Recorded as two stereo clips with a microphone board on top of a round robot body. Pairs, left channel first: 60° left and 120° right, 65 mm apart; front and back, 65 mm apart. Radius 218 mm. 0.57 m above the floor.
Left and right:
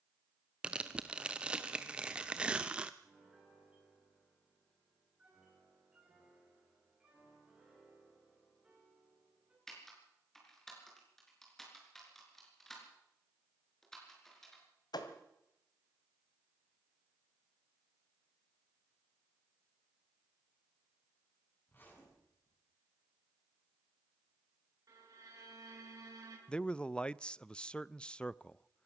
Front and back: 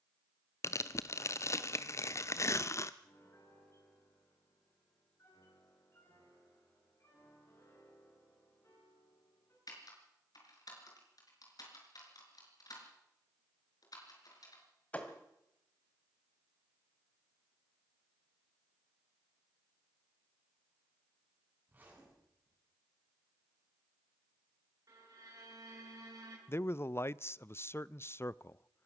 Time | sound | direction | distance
0.6 | tearing paper | 45° right | 0.5 m
3.0 | a piano | 45° right | 9 m
9.7 | typing on a keyboard | 25° right | 4.5 m
14.9 | a thud | 70° left | 1.5 m
21.7 | a zipper | 120° left | 7.5 m
24.9 | a violin | 150° right | 6.5 m
26.5 | a man speaking | 5° right | 0.6 m